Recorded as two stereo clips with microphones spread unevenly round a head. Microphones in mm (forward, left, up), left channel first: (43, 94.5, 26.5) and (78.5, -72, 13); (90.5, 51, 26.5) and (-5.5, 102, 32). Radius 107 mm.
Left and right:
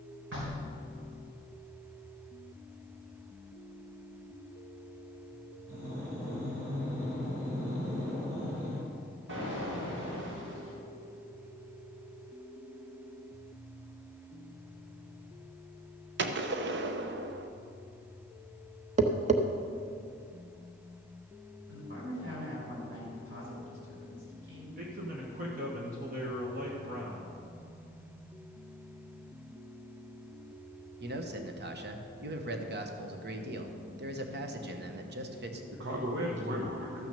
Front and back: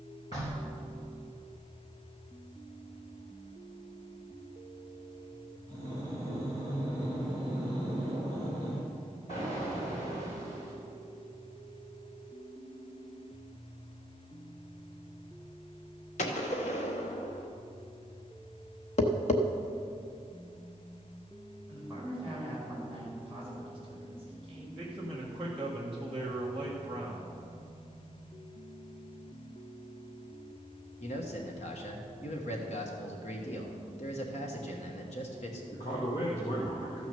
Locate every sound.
0.3 s knocking: 90° right, 4.5 m
5.7 s breathing: 105° right, 4 m
9.3 s an explosion: 85° right, 3.5 m
16.2 s a gunshot: 65° right, 0.8 m
19.0 s tapping: 30° right, 0.9 m
21.7 s a man speaking: 115° right, 5 m
24.8 s a man speaking: 120° right, 1.6 m
31.0 s a man speaking: 60° right, 1.1 m
35.7 s a man speaking: 75° right, 1.3 m